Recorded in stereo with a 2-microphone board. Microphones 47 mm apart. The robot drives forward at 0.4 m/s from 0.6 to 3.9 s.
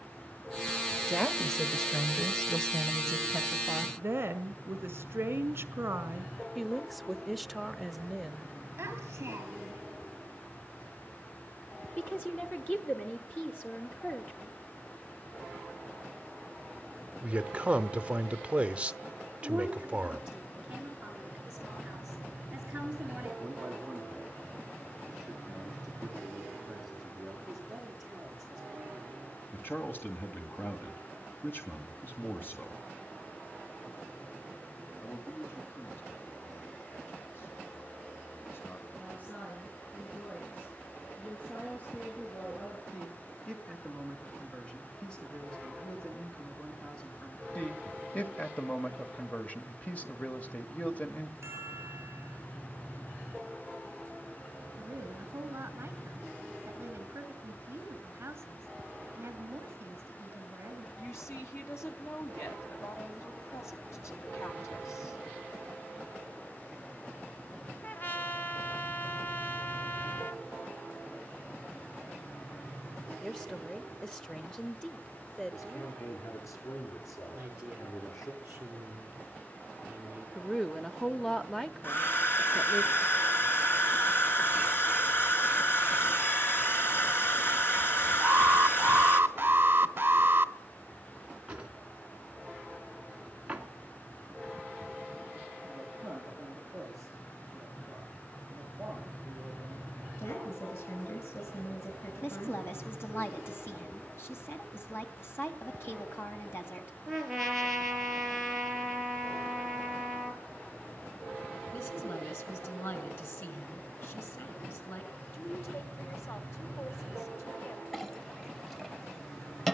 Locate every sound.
1.1 s a woman speaking: 10° left (ahead or behind), 1.8 m
4.0 s a woman speaking: 50° right (ahead or behind), 1.7 m
6.5 s a woman speaking: centre (ahead or behind), 0.9 m
8.8 s a child speaking: 50° right (ahead or behind), 5 m
12.0 s a woman speaking: 35° left (ahead or behind), 1.3 m
17.2 s a man speaking: 25° right (ahead or behind), 0.8 m
19.4 s a woman speaking: 20° right (ahead or behind), 7.5 m
23.4 s a man speaking: 10° right (ahead or behind), 4.5 m
27.5 s a man speaking: 10° right (ahead or behind), 9 m
29.5 s a man speaking: 40° left (ahead or behind), 2.5 m
35.0 s a man speaking: 50° left (ahead or behind), 1.9 m
39.0 s a woman speaking: 25° left (ahead or behind), 8 m
42.9 s a man speaking: 15° left (ahead or behind), 5.5 m
47.5 s a man speaking: 30° left (ahead or behind), 1.7 m
51.4 s a chime: 60° right (ahead or behind), 7.5 m
54.8 s a woman speaking: 50° right (ahead or behind), 3.5 m
61.0 s a woman speaking: 65° left (ahead or behind), 3.5 m
67.8 s a trumpet: 40° left (ahead or behind), 0.8 m
73.2 s a woman speaking: 20° left (ahead or behind), 0.9 m
75.5 s a man speaking: 75° left (ahead or behind), 7 m
77.3 s a woman speaking: 20° right (ahead or behind), 7.5 m
80.3 s a woman speaking: 10° left (ahead or behind), 1.2 m
81.8 s a hair dryer: 45° left (ahead or behind), 2.5 m
88.2 s an alarm: 45° right (ahead or behind), 1.0 m
91.5 s a drawer: 20° right (ahead or behind), 2.5 m
95.7 s a man speaking: 5° right (ahead or behind), 9.5 m
100.2 s a woman speaking: 70° left (ahead or behind), 5 m
102.2 s a woman speaking: 50° left (ahead or behind), 3 m
107.1 s a trumpet: centre (ahead or behind), 4.5 m
111.7 s a woman speaking: 65° left (ahead or behind), 5 m
115.3 s a woman speaking: 60° left (ahead or behind), 2.5 m
117.9 s a clink: 5° left (ahead or behind), 1.1 m